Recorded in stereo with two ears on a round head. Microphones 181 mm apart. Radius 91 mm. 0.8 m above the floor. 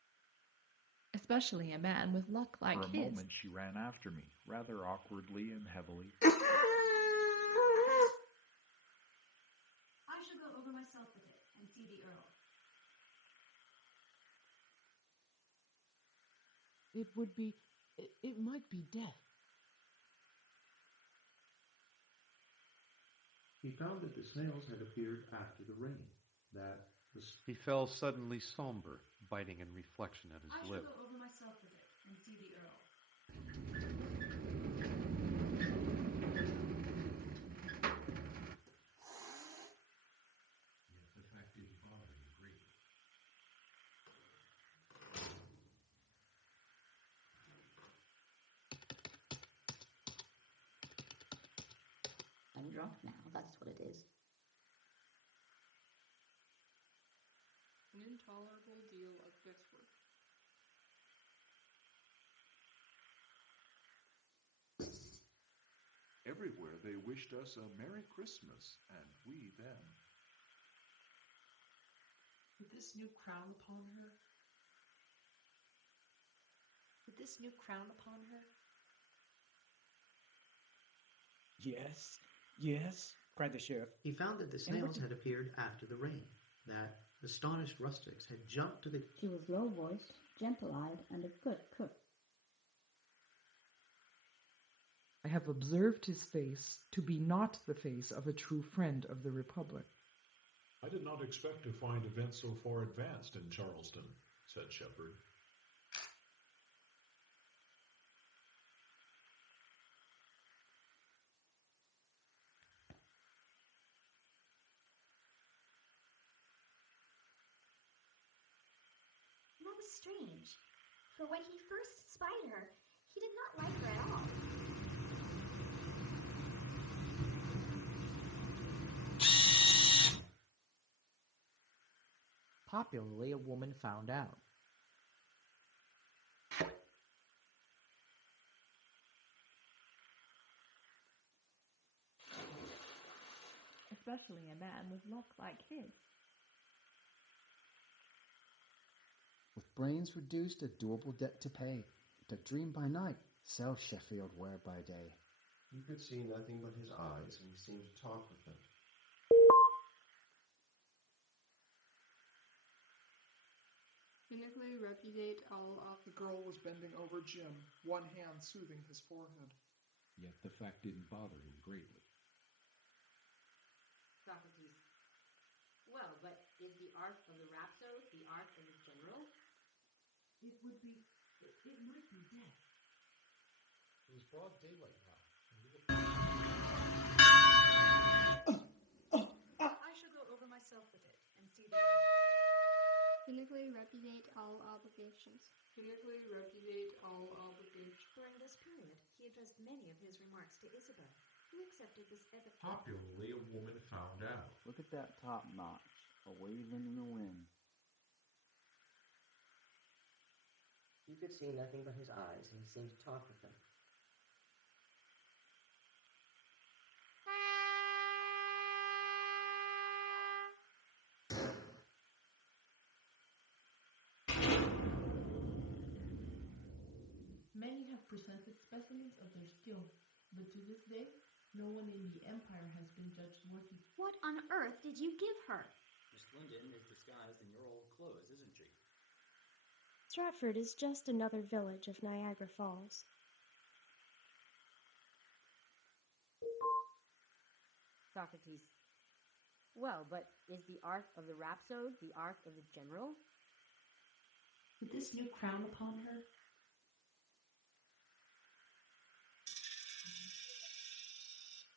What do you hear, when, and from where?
1.1 s a woman speaking: 50° right (ahead or behind), 0.8 m
2.7 s a man speaking: 10° left (ahead or behind), 0.8 m
6.2 s a scream: 40° left (ahead or behind), 0.9 m
10.1 s a woman speaking: 80° left, 8 m
16.9 s a woman speaking: 25° left (ahead or behind), 0.5 m
23.6 s a man speaking: 55° left (ahead or behind), 2 m
27.5 s a man speaking: 5° right (ahead or behind), 0.9 m
30.5 s a woman speaking: 60° left (ahead or behind), 5.5 m
33.3 s a sliding door: 45° right (ahead or behind), 0.7 m
38.7 s a hiss: 15° right (ahead or behind), 2.5 m
40.9 s a man speaking: 65° left (ahead or behind), 7 m
44.1 s a rattle: 60° left (ahead or behind), 3 m
48.7 s typing on a keyboard: 25° left (ahead or behind), 0.5 m
52.5 s a woman speaking: 50° right (ahead or behind), 2.5 m
57.9 s a woman speaking: 55° right (ahead or behind), 2 m
64.8 s writing: 85° left, 7.5 m
66.2 s a man speaking: 50° right (ahead or behind), 1.6 m
72.6 s a woman speaking: 75° left (ahead or behind), 4 m
77.1 s a woman speaking: 55° right (ahead or behind), 2 m
81.6 s a man speaking: 30° right (ahead or behind), 0.9 m
84.0 s a man speaking: 65° left (ahead or behind), 1.9 m
89.2 s a woman speaking: 35° left (ahead or behind), 0.9 m
95.2 s a woman speaking: 5° right (ahead or behind), 0.7 m
100.8 s a man speaking: 45° right (ahead or behind), 2.5 m
105.9 s a camera shutter: 75° left (ahead or behind), 3 m
112.6 s a crack: 55° left (ahead or behind), 1.6 m
119.6 s a woman speaking: 70° right (ahead or behind), 2.5 m
123.6 s a hiss: 85° left, 5.5 m
129.2 s a drill: 30° left (ahead or behind), 1.0 m
132.7 s a man speaking: 20° right (ahead or behind), 0.6 m
136.5 s a thud: 55° right (ahead or behind), 1.8 m
142.2 s a splash: 30° left (ahead or behind), 3 m
143.9 s a woman speaking: 10° left (ahead or behind), 1.0 m
149.6 s a man speaking: 20° left (ahead or behind), 0.8 m
155.7 s a man speaking: 40° left (ahead or behind), 3 m
159.3 s an alarm: 15° left (ahead or behind), 0.6 m
164.3 s a woman speaking: 65° left (ahead or behind), 1.5 m
166.1 s a woman speaking: 40° right (ahead or behind), 1.6 m
170.2 s a man speaking: 30° left (ahead or behind), 1.0 m
174.3 s a man speaking: 55° left (ahead or behind), 3 m
180.4 s a woman speaking: 70° left (ahead or behind), 8 m
184.1 s a man speaking: 30° left (ahead or behind), 3.5 m
185.9 s a bell: 75° left (ahead or behind), 1.3 m
188.5 s a shout: 35° left (ahead or behind), 1.0 m
189.8 s a woman speaking: 55° right (ahead or behind), 2.5 m
191.7 s a trumpet: 50° right (ahead or behind), 1.5 m
193.3 s a woman speaking: 70° right (ahead or behind), 1.2 m
195.8 s a woman speaking: 80° left, 3 m
198.2 s a woman speaking: 50° left (ahead or behind), 2.5 m
202.6 s a man speaking: 80° left, 4.5 m
204.7 s a man speaking: 20° left (ahead or behind), 0.8 m
211.1 s a man speaking: 55° right (ahead or behind), 2.5 m
217.3 s a trumpet: 45° right (ahead or behind), 1.0 m
221.3 s a gunshot: 20° left (ahead or behind), 1.7 m
224.3 s an explosion: 70° left (ahead or behind), 8.5 m
227.5 s a woman speaking: 50° left (ahead or behind), 4 m
234.0 s a woman speaking: 70° right (ahead or behind), 1.7 m
236.1 s a man speaking: 60° left (ahead or behind), 2.5 m
240.1 s a woman speaking: 30° left (ahead or behind), 0.5 m
246.4 s an alarm: 75° left (ahead or behind), 6 m
248.2 s a man speaking: 15° right (ahead or behind), 0.8 m
254.8 s a woman speaking: 70° left (ahead or behind), 1.8 m
259.5 s a dropped coin: 35° right (ahead or behind), 2.5 m